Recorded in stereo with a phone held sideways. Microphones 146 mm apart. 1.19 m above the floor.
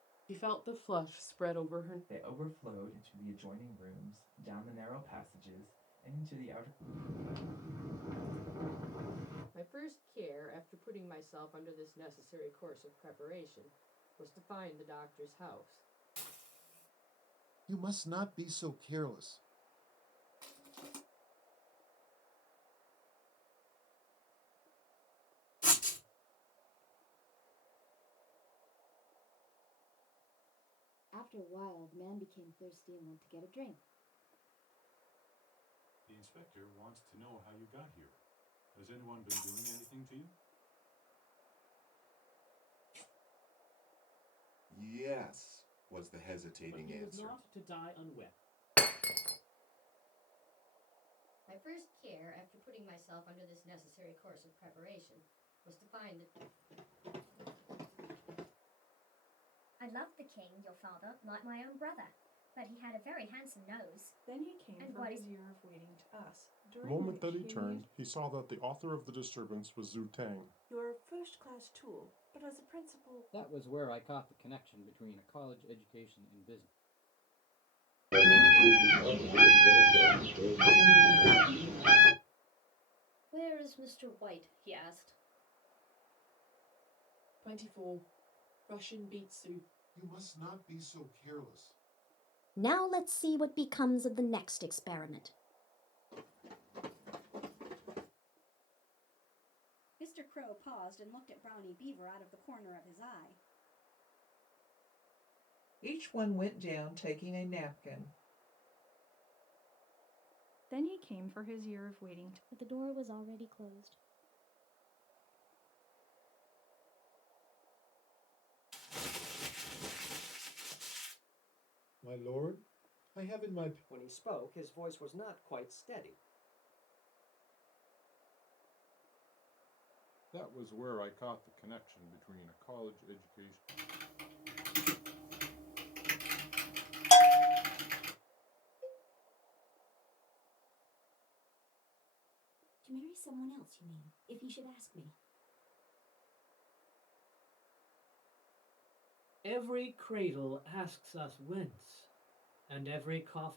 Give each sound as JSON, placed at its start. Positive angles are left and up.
{"t": 0.3, "sound": "a woman speaking", "side_deg": 65, "distance_m": 1.0}
{"t": 2.1, "sound": "a man speaking", "side_deg": -60, "distance_m": 2.5}
{"t": 6.8, "sound": "snoring", "side_deg": -25, "distance_m": 2.5}
{"t": 9.5, "sound": "a woman speaking", "side_deg": -5, "distance_m": 1.0}
{"t": 16.2, "sound": "dishes clattering", "side_deg": -40, "distance_m": 3.5}
{"t": 17.7, "sound": "a man speaking", "side_deg": -30, "distance_m": 0.6}
{"t": 20.4, "sound": "crushing", "side_deg": -30, "distance_m": 2.5}
{"t": 25.6, "sound": "writing", "side_deg": 65, "distance_m": 1.5}
{"t": 31.1, "sound": "a woman speaking", "side_deg": 85, "distance_m": 1.9}
{"t": 36.1, "sound": "a man speaking", "side_deg": -50, "distance_m": 4.5}
{"t": 39.3, "sound": "a splash", "side_deg": -55, "distance_m": 3.0}
{"t": 42.9, "sound": "tearing paper", "side_deg": -50, "distance_m": 4.0}
{"t": 44.7, "sound": "a man speaking", "side_deg": -80, "distance_m": 1.6}
{"t": 46.7, "sound": "a man speaking", "side_deg": 80, "distance_m": 1.1}
{"t": 48.8, "sound": "breaking glass", "side_deg": 10, "distance_m": 0.6}
{"t": 51.5, "sound": "a woman speaking", "side_deg": -65, "distance_m": 5.0}
{"t": 56.4, "sound": "running footsteps", "side_deg": -55, "distance_m": 1.9}
{"t": 59.8, "sound": "a man speaking", "side_deg": -80, "distance_m": 1.6}
{"t": 64.3, "sound": "a woman speaking", "side_deg": -40, "distance_m": 2.5}
{"t": 66.8, "sound": "a man speaking", "side_deg": -35, "distance_m": 0.7}
{"t": 70.7, "sound": "a woman speaking", "side_deg": -15, "distance_m": 1.3}
{"t": 73.3, "sound": "a man speaking", "side_deg": 40, "distance_m": 0.6}
{"t": 78.1, "sound": "a scream", "side_deg": -70, "distance_m": 4.0}
{"t": 83.3, "sound": "a woman speaking", "side_deg": -65, "distance_m": 2.5}
{"t": 87.4, "sound": "a woman speaking", "side_deg": -45, "distance_m": 3.0}
{"t": 90.0, "sound": "a man speaking", "side_deg": -45, "distance_m": 4.5}
{"t": 92.6, "sound": "a woman speaking", "side_deg": 30, "distance_m": 0.6}
{"t": 96.1, "sound": "running footsteps", "side_deg": -35, "distance_m": 3.5}
{"t": 100.0, "sound": "a woman speaking", "side_deg": 65, "distance_m": 1.0}
{"t": 105.8, "sound": "a woman speaking", "side_deg": 80, "distance_m": 1.3}
{"t": 110.7, "sound": "a woman speaking", "side_deg": -10, "distance_m": 0.5}
{"t": 112.5, "sound": "a woman speaking", "side_deg": -45, "distance_m": 0.6}
{"t": 118.7, "sound": "crumpling", "side_deg": 0, "distance_m": 0.9}
{"t": 122.0, "sound": "a man speaking", "side_deg": 60, "distance_m": 1.9}
{"t": 123.9, "sound": "a man speaking", "side_deg": 50, "distance_m": 0.8}
{"t": 130.3, "sound": "a man speaking", "side_deg": 25, "distance_m": 0.6}
{"t": 133.7, "sound": "typing on a keyboard", "side_deg": -75, "distance_m": 2.5}
{"t": 137.1, "sound": "a bell", "side_deg": 55, "distance_m": 0.8}
{"t": 138.8, "sound": "a cowbell", "side_deg": -15, "distance_m": 1.5}
{"t": 142.8, "sound": "a woman speaking", "side_deg": -35, "distance_m": 3.0}
{"t": 149.4, "sound": "a man speaking", "side_deg": -45, "distance_m": 1.4}